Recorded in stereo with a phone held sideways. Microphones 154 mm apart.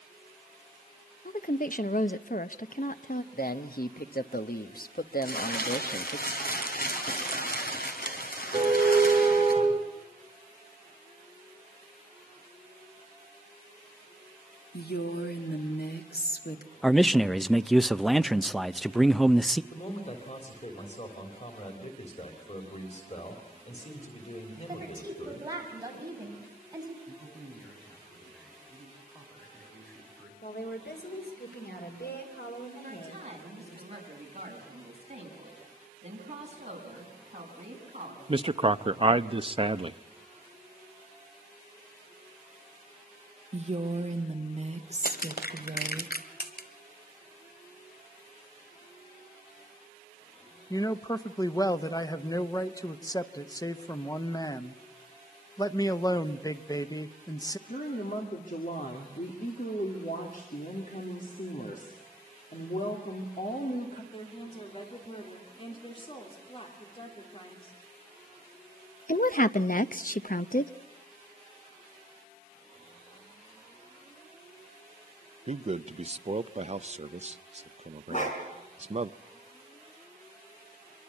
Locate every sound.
1.2 s a woman speaking: 55° left (ahead or behind), 0.8 m
3.3 s a man speaking: 65° left (ahead or behind), 1.0 m
5.2 s crumpling: 65° left (ahead or behind), 4 m
8.5 s a car horn: 35° right (ahead or behind), 3 m
14.7 s a woman speaking: 75° left (ahead or behind), 1.7 m
16.8 s a man speaking: 5° left (ahead or behind), 0.5 m
19.7 s a man speaking: 40° left (ahead or behind), 3 m
24.7 s a woman speaking: 25° right (ahead or behind), 5.5 m
27.1 s a man speaking: 5° left (ahead or behind), 7 m
30.4 s a woman speaking: 75° left (ahead or behind), 4 m
32.8 s a woman speaking: 40° right (ahead or behind), 6.5 m
38.3 s a man speaking: 35° right (ahead or behind), 0.7 m
43.5 s a woman speaking: 40° right (ahead or behind), 1.3 m
45.0 s crushing: 70° left (ahead or behind), 1.6 m
50.7 s a man speaking: 20° left (ahead or behind), 0.8 m
57.7 s a woman speaking: 55° left (ahead or behind), 2.5 m
64.1 s a woman speaking: 30° left (ahead or behind), 3 m
69.1 s a woman speaking: 60° left (ahead or behind), 0.6 m
75.5 s a man speaking: 40° right (ahead or behind), 0.5 m
78.1 s a dog barking: 50° left (ahead or behind), 4 m